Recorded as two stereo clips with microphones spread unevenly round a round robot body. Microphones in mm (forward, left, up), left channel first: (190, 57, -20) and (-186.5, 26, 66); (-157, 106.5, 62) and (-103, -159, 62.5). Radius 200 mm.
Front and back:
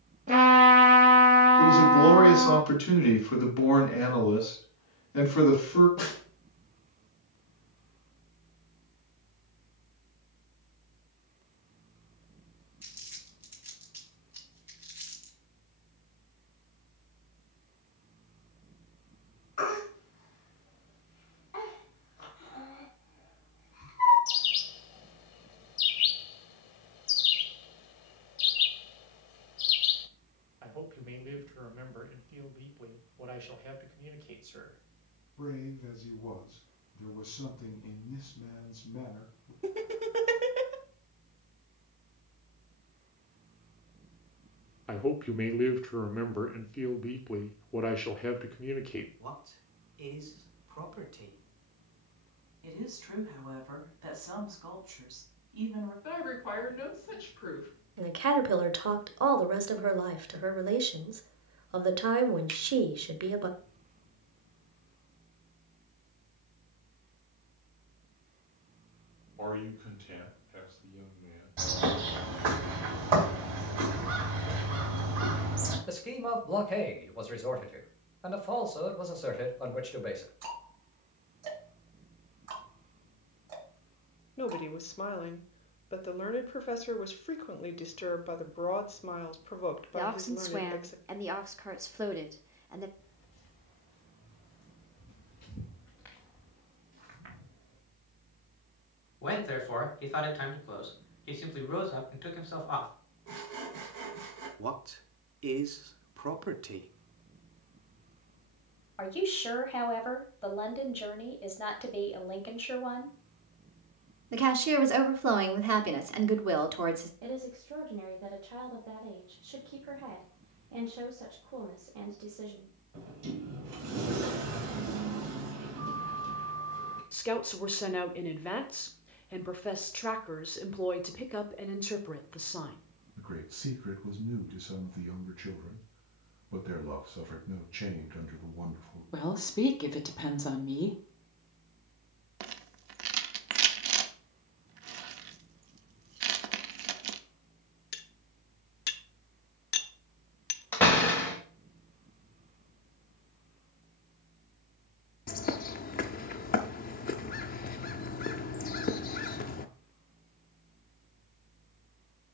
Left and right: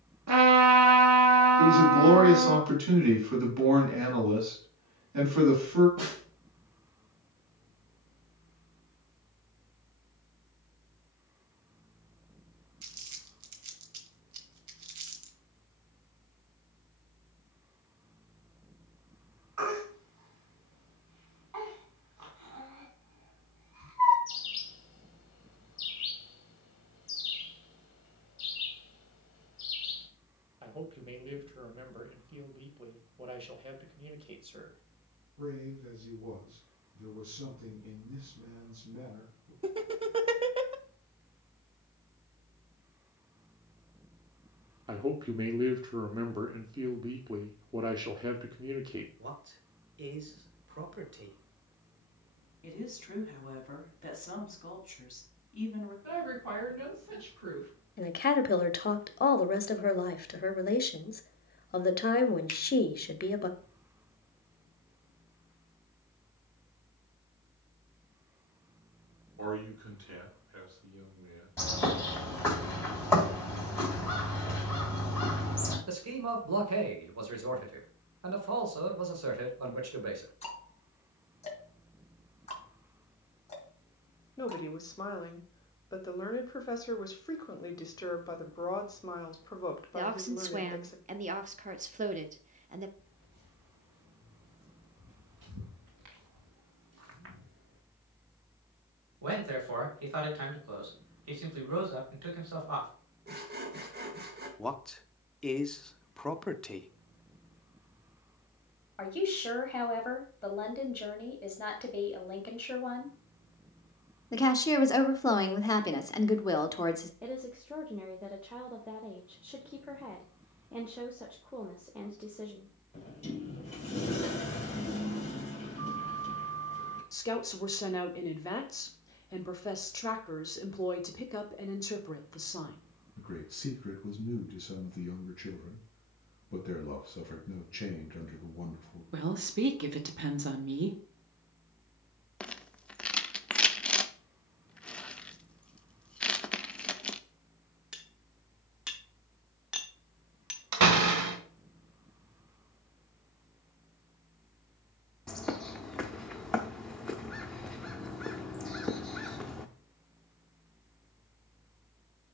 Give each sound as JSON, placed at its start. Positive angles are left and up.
{"t": 0.3, "sound": "a trumpet", "azimuth_deg": -105, "distance_m": 2.0}
{"t": 1.6, "sound": "a man speaking", "azimuth_deg": -45, "distance_m": 3.5}
{"t": 6.0, "sound": "a snare drum", "azimuth_deg": -45, "distance_m": 4.0}
{"t": 12.8, "sound": "crumpling", "azimuth_deg": -90, "distance_m": 1.3}
{"t": 19.6, "sound": "a baby crying", "azimuth_deg": -60, "distance_m": 3.0}
{"t": 24.3, "sound": "a bird", "azimuth_deg": 45, "distance_m": 0.6}
{"t": 30.6, "sound": "a man speaking", "azimuth_deg": -150, "distance_m": 2.0}
{"t": 35.4, "sound": "a man speaking", "azimuth_deg": -30, "distance_m": 3.0}
{"t": 39.6, "sound": "laughter", "azimuth_deg": -100, "distance_m": 0.8}
{"t": 44.9, "sound": "a man speaking", "azimuth_deg": -35, "distance_m": 1.0}
{"t": 49.2, "sound": "a man speaking", "azimuth_deg": -120, "distance_m": 1.9}
{"t": 52.6, "sound": "a woman speaking", "azimuth_deg": 160, "distance_m": 3.5}
{"t": 56.0, "sound": "a woman speaking", "azimuth_deg": -35, "distance_m": 4.0}
{"t": 58.0, "sound": "a woman speaking", "azimuth_deg": 135, "distance_m": 1.1}
{"t": 62.5, "sound": "a finger snap", "azimuth_deg": 160, "distance_m": 2.5}
{"t": 69.4, "sound": "a man speaking", "azimuth_deg": -100, "distance_m": 2.5}
{"t": 71.6, "sound": "a bird", "azimuth_deg": -175, "distance_m": 4.0}
{"t": 75.9, "sound": "a man speaking", "azimuth_deg": -80, "distance_m": 2.0}
{"t": 80.4, "sound": "ticking", "azimuth_deg": 170, "distance_m": 3.0}
{"t": 84.4, "sound": "a woman speaking", "azimuth_deg": 35, "distance_m": 0.9}
{"t": 90.0, "sound": "a woman speaking", "azimuth_deg": -75, "distance_m": 0.8}
{"t": 93.0, "sound": "footsteps", "azimuth_deg": -35, "distance_m": 4.0}
{"t": 99.2, "sound": "a man speaking", "azimuth_deg": -45, "distance_m": 3.0}
{"t": 103.3, "sound": "sawing", "azimuth_deg": -130, "distance_m": 1.7}
{"t": 104.6, "sound": "a man speaking", "azimuth_deg": -175, "distance_m": 0.7}
{"t": 109.0, "sound": "a woman speaking", "azimuth_deg": 30, "distance_m": 1.4}
{"t": 114.3, "sound": "a woman speaking", "azimuth_deg": 165, "distance_m": 1.2}
{"t": 117.2, "sound": "a woman speaking", "azimuth_deg": -165, "distance_m": 1.7}
{"t": 122.9, "sound": "a sliding door", "azimuth_deg": 165, "distance_m": 3.0}
{"t": 127.1, "sound": "a woman speaking", "azimuth_deg": 45, "distance_m": 1.0}
{"t": 133.2, "sound": "a man speaking", "azimuth_deg": 155, "distance_m": 3.0}
{"t": 139.1, "sound": "a woman speaking", "azimuth_deg": -55, "distance_m": 1.0}
{"t": 142.4, "sound": "a rattle", "azimuth_deg": -175, "distance_m": 0.6}
{"t": 147.9, "sound": "cutlery clinking", "azimuth_deg": 10, "distance_m": 0.6}
{"t": 150.7, "sound": "a door slam", "azimuth_deg": -75, "distance_m": 1.3}
{"t": 155.3, "sound": "a bird", "azimuth_deg": 15, "distance_m": 0.5}